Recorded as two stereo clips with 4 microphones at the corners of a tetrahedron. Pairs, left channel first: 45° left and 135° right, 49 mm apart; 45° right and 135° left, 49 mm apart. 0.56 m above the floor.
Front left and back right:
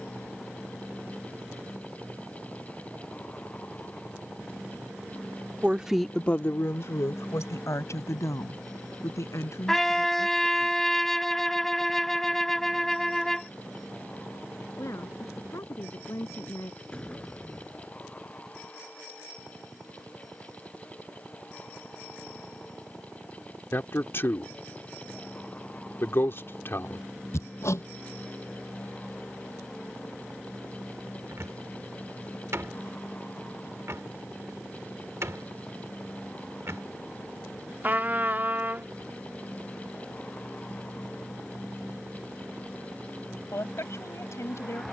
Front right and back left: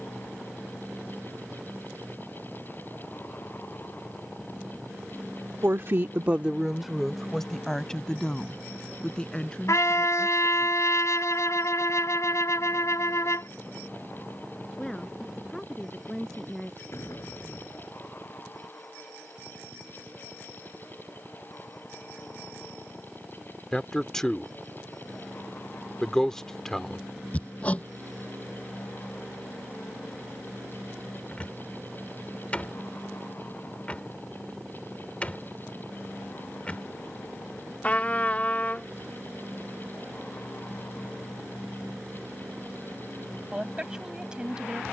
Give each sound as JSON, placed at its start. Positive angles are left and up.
{"t": 5.6, "sound": "a woman speaking", "azimuth_deg": 165}
{"t": 9.7, "sound": "a trumpet", "azimuth_deg": -40}
{"t": 14.8, "sound": "a woman speaking", "azimuth_deg": 35}
{"t": 16.9, "sound": "an explosion", "azimuth_deg": -25}
{"t": 23.7, "sound": "a man speaking", "azimuth_deg": 35}
{"t": 27.3, "sound": "hammering", "azimuth_deg": 20}
{"t": 31.3, "sound": "a cupboard door", "azimuth_deg": -105}
{"t": 37.8, "sound": "a trumpet", "azimuth_deg": -95}
{"t": 43.5, "sound": "a woman speaking", "azimuth_deg": 65}